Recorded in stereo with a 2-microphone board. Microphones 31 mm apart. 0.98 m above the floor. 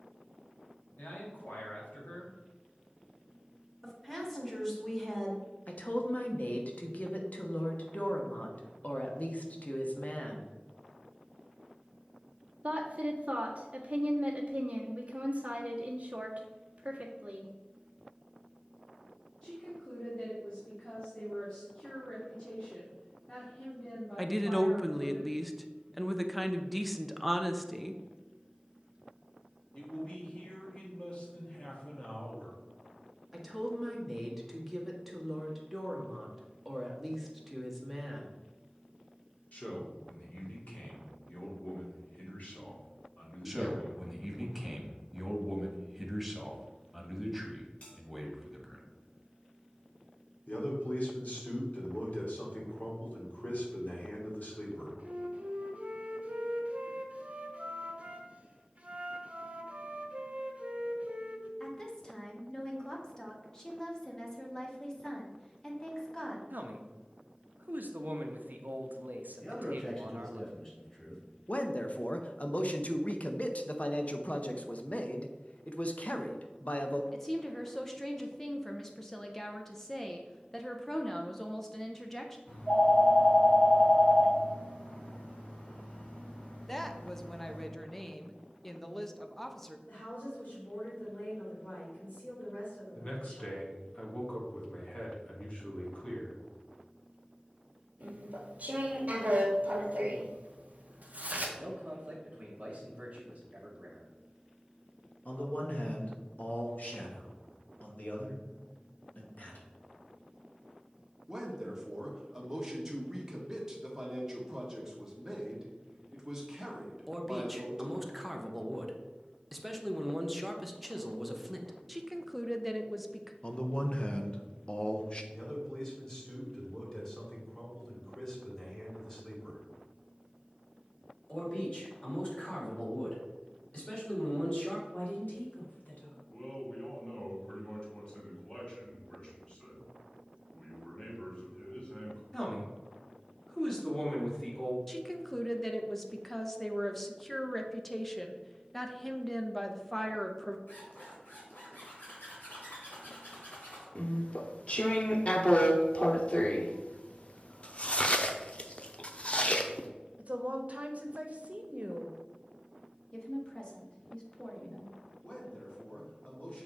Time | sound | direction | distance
1.0 | a man speaking | 70° left (ahead or behind) | 2 m
3.8 | a woman speaking | 5° left (ahead or behind) | 2 m
5.7 | a woman speaking | 50° left (ahead or behind) | 1.2 m
12.6 | a woman speaking | 50° right (ahead or behind) | 1.5 m
19.4 | a woman speaking | 30° left (ahead or behind) | 2 m
24.2 | a woman speaking | 5° right (ahead or behind) | 0.6 m
29.7 | a man speaking | 30° left (ahead or behind) | 2 m
33.3 | a woman speaking | 5° right (ahead or behind) | 1.6 m
39.5 | a man speaking | 55° left (ahead or behind) | 2 m
43.5 | a man speaking | centre (ahead or behind) | 1.8 m
47.8 | a bell | 50° left (ahead or behind) | 3 m
50.5 | a man speaking | 55° left (ahead or behind) | 2.5 m
55.0 | a flute | 40° right (ahead or behind) | 1.0 m
61.6 | a woman speaking | 20° left (ahead or behind) | 1.6 m
66.5 | a man speaking | 70° right (ahead or behind) | 1.0 m
69.4 | a man speaking | 25° left (ahead or behind) | 3.5 m
71.5 | a man speaking | 45° left (ahead or behind) | 0.7 m
77.1 | a woman speaking | 10° left (ahead or behind) | 0.6 m
82.5 | a phone ringing | 55° left (ahead or behind) | 3 m
86.7 | a woman speaking | 10° left (ahead or behind) | 0.7 m
89.9 | a woman speaking | 75° left (ahead or behind) | 3 m
93.0 | a man speaking | 35° left (ahead or behind) | 1.7 m
98.0 | chewing | 50° right (ahead or behind) | 1.2 m
101.6 | a man speaking | 45° right (ahead or behind) | 1.4 m
105.2 | a man speaking | 55° left (ahead or behind) | 1.6 m
111.3 | a man speaking | 20° right (ahead or behind) | 1.7 m
117.1 | a man speaking | 5° right (ahead or behind) | 0.9 m
121.9 | a woman speaking | 10° right (ahead or behind) | 0.5 m
123.4 | a man speaking | 35° left (ahead or behind) | 0.7 m
125.3 | a man speaking | 15° left (ahead or behind) | 2.5 m
131.3 | a man speaking | 40° left (ahead or behind) | 3 m
134.9 | a woman speaking | 65° left (ahead or behind) | 2.5 m
136.3 | a man speaking | 30° left (ahead or behind) | 2.5 m
142.3 | a man speaking | 20° left (ahead or behind) | 1.8 m
144.9 | a woman speaking | 10° left (ahead or behind) | 0.8 m
150.7 | a zipper | 75° left (ahead or behind) | 3 m
153.9 | chewing | 40° left (ahead or behind) | 0.7 m
160.2 | a woman speaking | 45° right (ahead or behind) | 1.0 m
163.1 | a woman speaking | 30° left (ahead or behind) | 1.7 m
165.2 | a man speaking | 50° left (ahead or behind) | 3.5 m